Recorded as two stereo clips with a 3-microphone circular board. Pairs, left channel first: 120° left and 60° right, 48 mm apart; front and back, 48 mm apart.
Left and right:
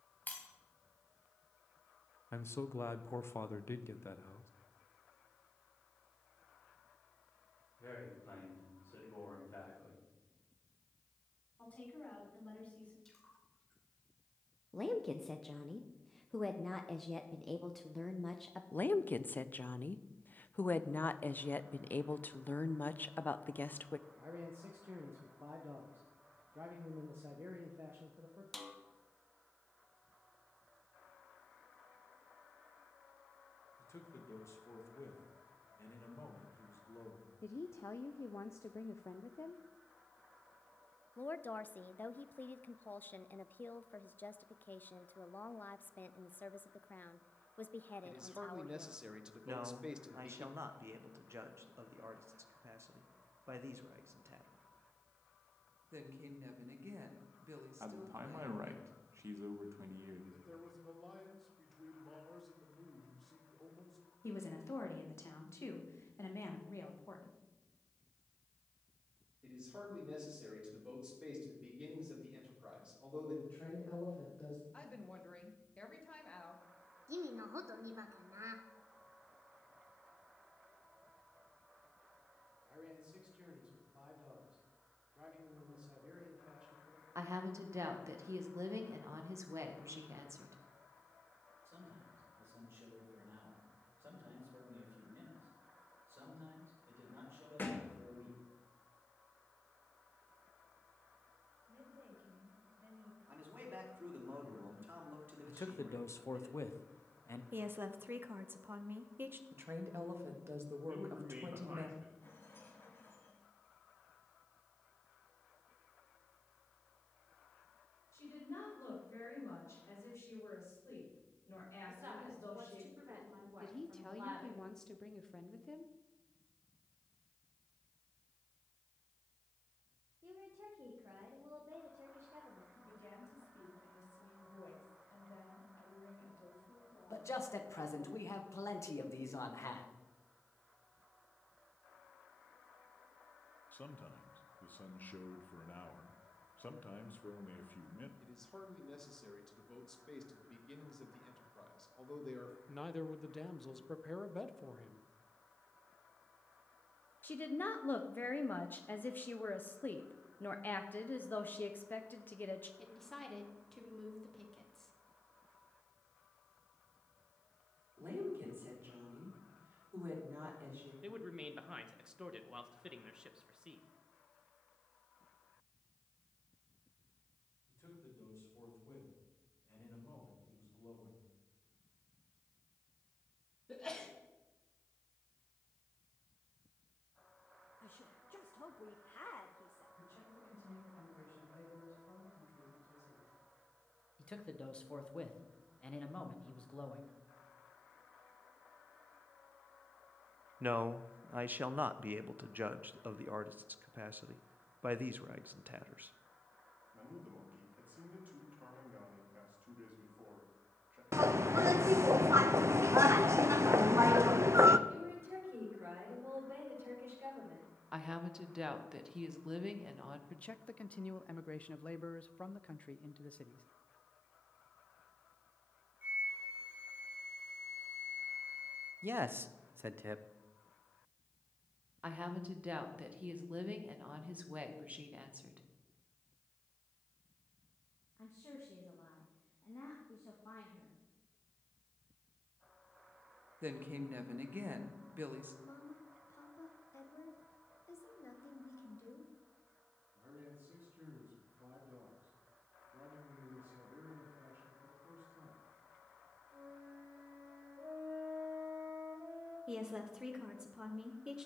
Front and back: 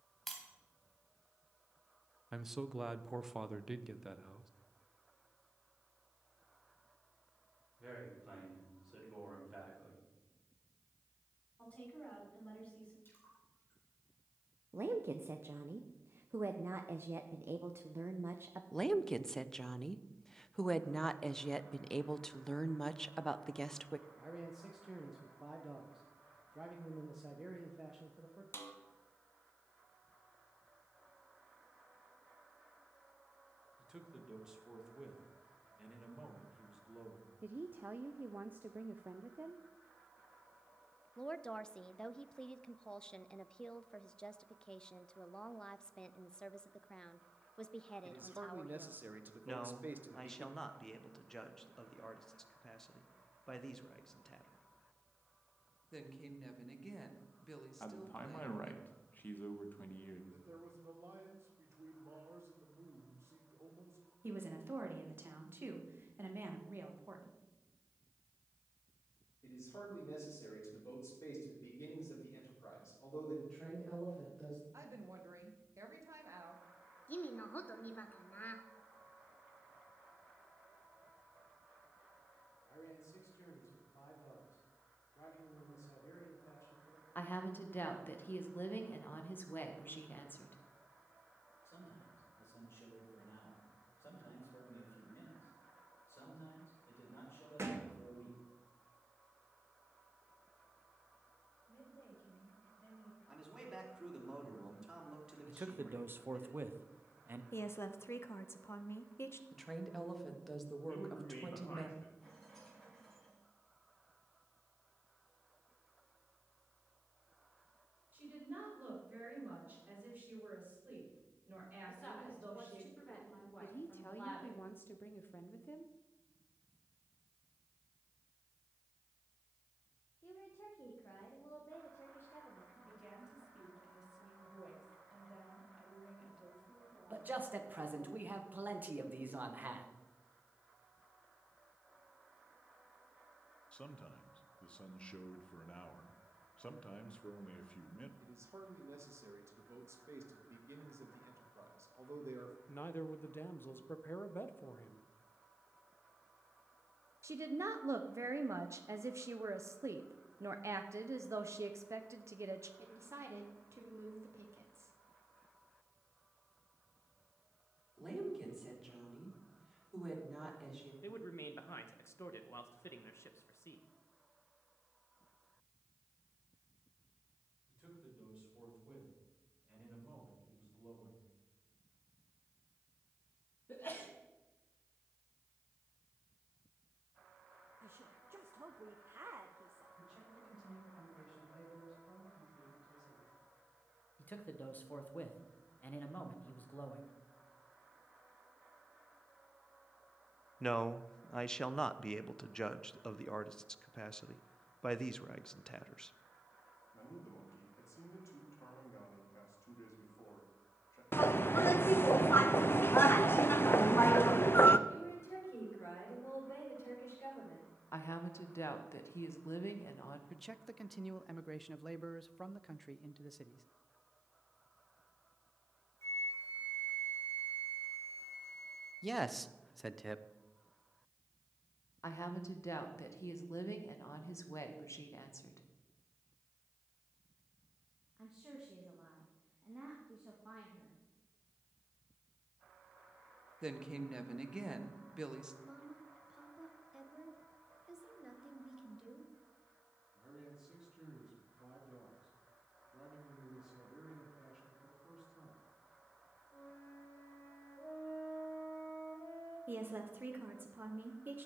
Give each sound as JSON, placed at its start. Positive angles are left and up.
{"t": 0.3, "sound": "breaking glass", "azimuth_deg": 80, "distance_m": 2.0}
{"t": 2.3, "sound": "a man speaking", "azimuth_deg": 100, "distance_m": 0.7}
{"t": 7.8, "sound": "a man speaking", "azimuth_deg": 100, "distance_m": 6.5}
{"t": 11.6, "sound": "a woman speaking", "azimuth_deg": 60, "distance_m": 6.0}
{"t": 13.1, "sound": "a splash", "azimuth_deg": 40, "distance_m": 5.0}
{"t": 14.7, "sound": "a woman speaking", "azimuth_deg": -150, "distance_m": 0.7}
{"t": 18.7, "sound": "a woman speaking", "azimuth_deg": 80, "distance_m": 0.6}
{"t": 24.2, "sound": "a man speaking", "azimuth_deg": -95, "distance_m": 1.2}
{"t": 28.5, "sound": "a snare drum", "azimuth_deg": 35, "distance_m": 1.5}
{"t": 33.8, "sound": "a man speaking", "azimuth_deg": 105, "distance_m": 2.0}
{"t": 37.4, "sound": "a woman speaking", "azimuth_deg": 130, "distance_m": 0.5}
{"t": 41.2, "sound": "a woman speaking", "azimuth_deg": 75, "distance_m": 0.5}
{"t": 48.0, "sound": "a man speaking", "azimuth_deg": -130, "distance_m": 1.0}
{"t": 49.5, "sound": "a man speaking", "azimuth_deg": -80, "distance_m": 1.2}
{"t": 55.9, "sound": "a woman speaking", "azimuth_deg": -85, "distance_m": 1.5}
{"t": 57.8, "sound": "a man speaking", "azimuth_deg": -50, "distance_m": 1.5}
{"t": 60.3, "sound": "a man speaking", "azimuth_deg": -145, "distance_m": 2.5}
{"t": 64.2, "sound": "a woman speaking", "azimuth_deg": 140, "distance_m": 2.0}
{"t": 69.4, "sound": "a man speaking", "azimuth_deg": 10, "distance_m": 4.0}
{"t": 73.4, "sound": "a woman speaking", "azimuth_deg": 80, "distance_m": 4.0}
{"t": 74.7, "sound": "a woman speaking", "azimuth_deg": -170, "distance_m": 2.0}
{"t": 77.1, "sound": "a woman speaking", "azimuth_deg": -55, "distance_m": 1.2}
{"t": 82.6, "sound": "a man speaking", "azimuth_deg": 10, "distance_m": 4.0}
{"t": 87.2, "sound": "a woman speaking", "azimuth_deg": -45, "distance_m": 1.7}
{"t": 91.7, "sound": "a man speaking", "azimuth_deg": -30, "distance_m": 6.0}
{"t": 97.6, "sound": "a thud", "azimuth_deg": 160, "distance_m": 2.5}
{"t": 101.7, "sound": "a woman speaking", "azimuth_deg": -35, "distance_m": 7.0}
{"t": 103.3, "sound": "a man speaking", "azimuth_deg": -100, "distance_m": 3.5}
{"t": 105.5, "sound": "a man speaking", "azimuth_deg": 140, "distance_m": 1.0}
{"t": 107.5, "sound": "a woman speaking", "azimuth_deg": -20, "distance_m": 1.0}
{"t": 109.5, "sound": "a woman speaking", "azimuth_deg": -90, "distance_m": 1.8}
{"t": 110.9, "sound": "a man speaking", "azimuth_deg": -35, "distance_m": 2.5}
{"t": 112.2, "sound": "a rattle", "azimuth_deg": 90, "distance_m": 8.0}
{"t": 118.1, "sound": "a woman speaking", "azimuth_deg": 120, "distance_m": 7.5}
{"t": 121.9, "sound": "a woman speaking", "azimuth_deg": -65, "distance_m": 5.5}
{"t": 123.6, "sound": "a woman speaking", "azimuth_deg": 45, "distance_m": 0.8}
{"t": 130.2, "sound": "a woman speaking", "azimuth_deg": -35, "distance_m": 1.7}
{"t": 132.8, "sound": "a woman speaking", "azimuth_deg": 100, "distance_m": 4.0}
{"t": 137.1, "sound": "a man speaking", "azimuth_deg": 130, "distance_m": 1.6}
{"t": 143.7, "sound": "a man speaking", "azimuth_deg": 70, "distance_m": 1.0}
{"t": 148.2, "sound": "a man speaking", "azimuth_deg": -160, "distance_m": 1.9}
{"t": 152.7, "sound": "a man speaking", "azimuth_deg": 40, "distance_m": 0.8}
{"t": 157.2, "sound": "a woman speaking", "azimuth_deg": 170, "distance_m": 0.8}
{"t": 162.8, "sound": "a woman speaking", "azimuth_deg": -155, "distance_m": 1.5}
{"t": 168.0, "sound": "a woman speaking", "azimuth_deg": -95, "distance_m": 4.5}
{"t": 171.0, "sound": "a man speaking", "azimuth_deg": 15, "distance_m": 1.2}
{"t": 177.7, "sound": "a man speaking", "azimuth_deg": 110, "distance_m": 6.5}
{"t": 183.7, "sound": "a sneeze", "azimuth_deg": 45, "distance_m": 3.0}
{"t": 187.8, "sound": "a woman speaking", "azimuth_deg": 155, "distance_m": 0.7}
{"t": 190.0, "sound": "a man speaking", "azimuth_deg": 105, "distance_m": 7.5}
{"t": 194.2, "sound": "a man speaking", "azimuth_deg": 55, "distance_m": 1.4}
{"t": 200.6, "sound": "a man speaking", "azimuth_deg": -65, "distance_m": 0.5}
{"t": 206.9, "sound": "a man speaking", "azimuth_deg": -5, "distance_m": 3.5}
{"t": 211.1, "sound": "a bird", "azimuth_deg": -40, "distance_m": 0.5}
{"t": 214.9, "sound": "a woman speaking", "azimuth_deg": -25, "distance_m": 6.0}
{"t": 217.9, "sound": "a woman speaking", "azimuth_deg": 15, "distance_m": 1.2}
{"t": 220.3, "sound": "a man speaking", "azimuth_deg": 80, "distance_m": 0.5}
{"t": 226.0, "sound": "a flute", "azimuth_deg": -15, "distance_m": 3.5}
{"t": 229.0, "sound": "a man speaking", "azimuth_deg": -85, "distance_m": 0.6}
{"t": 232.0, "sound": "a woman speaking", "azimuth_deg": 0, "distance_m": 1.4}
{"t": 238.2, "sound": "a woman speaking", "azimuth_deg": 105, "distance_m": 2.0}
{"t": 243.6, "sound": "a woman speaking", "azimuth_deg": -105, "distance_m": 1.2}
{"t": 245.6, "sound": "a woman speaking", "azimuth_deg": 100, "distance_m": 1.9}
{"t": 250.2, "sound": "a man speaking", "azimuth_deg": -105, "distance_m": 4.5}
{"t": 256.5, "sound": "a flute", "azimuth_deg": -40, "distance_m": 3.0}
{"t": 259.7, "sound": "a woman speaking", "azimuth_deg": -130, "distance_m": 1.2}